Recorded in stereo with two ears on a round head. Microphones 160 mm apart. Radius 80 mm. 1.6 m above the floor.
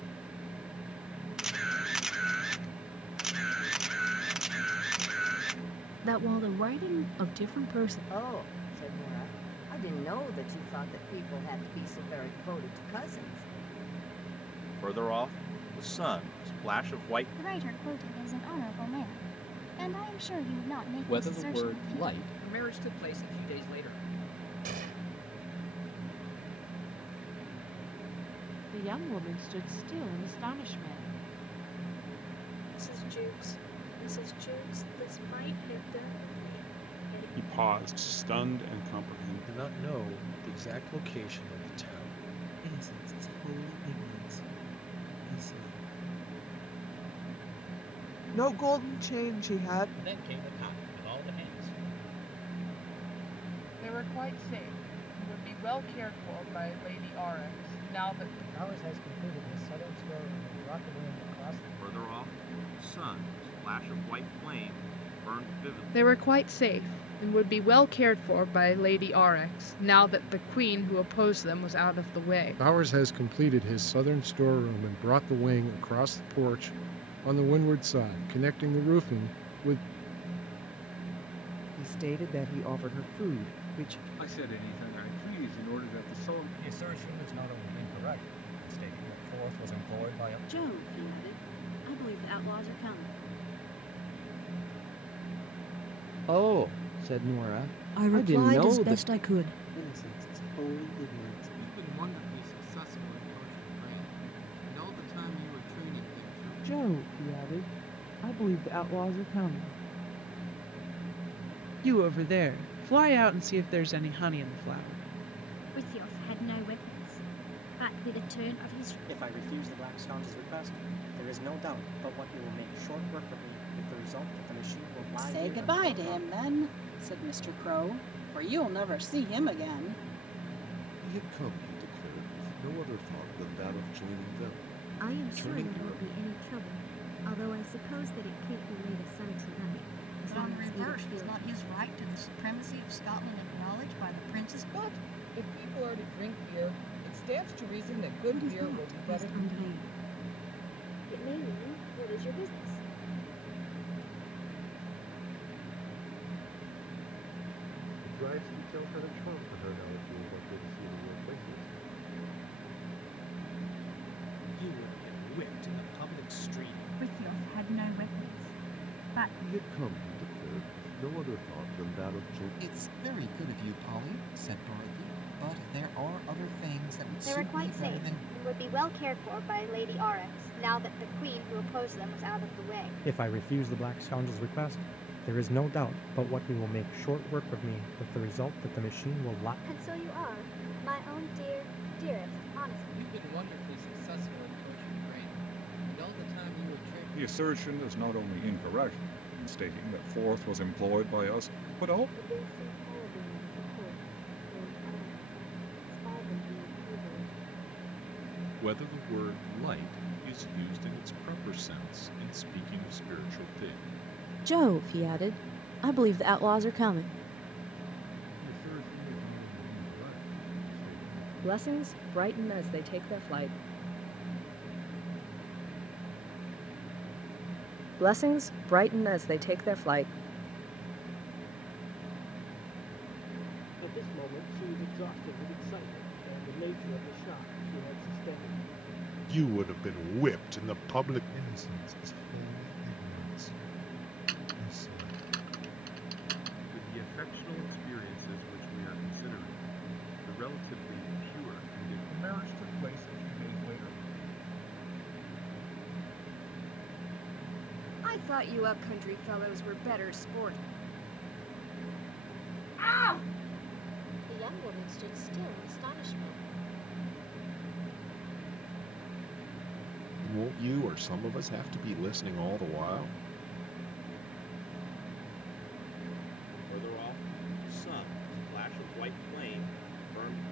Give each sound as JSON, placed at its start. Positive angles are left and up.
{"t": 1.4, "sound": "a camera shutter", "side_deg": -5}
{"t": 6.0, "sound": "a woman speaking", "side_deg": -75}
{"t": 8.1, "sound": "a woman speaking", "side_deg": 15}
{"t": 14.8, "sound": "a man speaking", "side_deg": 5}
{"t": 17.4, "sound": "a woman speaking", "side_deg": 0}
{"t": 21.1, "sound": "a man speaking", "side_deg": 30}
{"t": 22.4, "sound": "a man speaking", "side_deg": 85}
{"t": 24.6, "sound": "a gunshot", "side_deg": -50}
{"t": 28.7, "sound": "a woman speaking", "side_deg": -10}
{"t": 32.8, "sound": "a woman speaking", "side_deg": 60}
{"t": 37.4, "sound": "a man speaking", "side_deg": -35}
{"t": 39.5, "sound": "a man speaking", "side_deg": 0}
{"t": 42.6, "sound": "a man speaking", "side_deg": -35}
{"t": 48.3, "sound": "a woman speaking", "side_deg": 20}
{"t": 50.0, "sound": "a man speaking", "side_deg": -45}
{"t": 53.8, "sound": "a woman speaking", "side_deg": 5}
{"t": 58.5, "sound": "a man speaking", "side_deg": 0}
{"t": 61.8, "sound": "a man speaking", "side_deg": -5}
{"t": 65.9, "sound": "a woman speaking", "side_deg": 60}
{"t": 72.6, "sound": "a man speaking", "side_deg": -70}
{"t": 81.8, "sound": "a woman speaking", "side_deg": -5}
{"t": 84.2, "sound": "a man speaking", "side_deg": 75}
{"t": 86.6, "sound": "a man speaking", "side_deg": -50}
{"t": 90.5, "sound": "a woman speaking", "side_deg": 80}
{"t": 96.3, "sound": "a woman speaking", "side_deg": -35}
{"t": 98.0, "sound": "a woman speaking", "side_deg": -50}
{"t": 99.8, "sound": "a man speaking", "side_deg": 25}
{"t": 101.6, "sound": "a man speaking", "side_deg": -20}
{"t": 106.6, "sound": "a woman speaking", "side_deg": 15}
{"t": 111.8, "sound": "a woman speaking", "side_deg": -55}
{"t": 115.8, "sound": "a woman speaking", "side_deg": 75}
{"t": 119.1, "sound": "a man speaking", "side_deg": -20}
{"t": 125.2, "sound": "a woman speaking", "side_deg": -25}
{"t": 131.0, "sound": "a man speaking", "side_deg": -35}
{"t": 135.0, "sound": "a woman speaking", "side_deg": -15}
{"t": 140.3, "sound": "a woman speaking", "side_deg": -90}
{"t": 144.7, "sound": "a woman speaking", "side_deg": -35}
{"t": 148.3, "sound": "a woman speaking", "side_deg": -55}
{"t": 151.1, "sound": "a woman speaking", "side_deg": 35}
{"t": 158.0, "sound": "a man speaking", "side_deg": -80}
{"t": 164.6, "sound": "a man speaking", "side_deg": 70}
{"t": 167.0, "sound": "a woman speaking", "side_deg": -85}
{"t": 169.4, "sound": "a man speaking", "side_deg": -5}
{"t": 172.6, "sound": "a man speaking", "side_deg": -30}
{"t": 177.2, "sound": "a woman speaking", "side_deg": -15}
{"t": 183.1, "sound": "a man speaking", "side_deg": 15}
{"t": 189.7, "sound": "a woman speaking", "side_deg": -5}
{"t": 193.0, "sound": "a man speaking", "side_deg": -50}
{"t": 197.2, "sound": "a man speaking", "side_deg": -55}
{"t": 202.2, "sound": "a woman speaking", "side_deg": -10}
{"t": 208.6, "sound": "a man speaking", "side_deg": -65}
{"t": 214.5, "sound": "a woman speaking", "side_deg": -20}
{"t": 218.4, "sound": "a man speaking", "side_deg": -80}
{"t": 221.4, "sound": "a woman speaking", "side_deg": -30}
{"t": 228.0, "sound": "a woman speaking", "side_deg": -20}
{"t": 233.8, "sound": "a man speaking", "side_deg": 30}
{"t": 239.3, "sound": "a man speaking", "side_deg": 0}
{"t": 241.3, "sound": "a man speaking", "side_deg": -70}
{"t": 244.3, "sound": "typing on a keyboard", "side_deg": -55}
{"t": 246.7, "sound": "a man speaking", "side_deg": 10}
{"t": 252.1, "sound": "a man speaking", "side_deg": -15}
{"t": 258.0, "sound": "a woman speaking", "side_deg": -80}
{"t": 262.8, "sound": "a shout", "side_deg": 15}
{"t": 264.3, "sound": "a woman speaking", "side_deg": -25}
{"t": 270.2, "sound": "a man speaking", "side_deg": -30}
{"t": 276.7, "sound": "a man speaking", "side_deg": 50}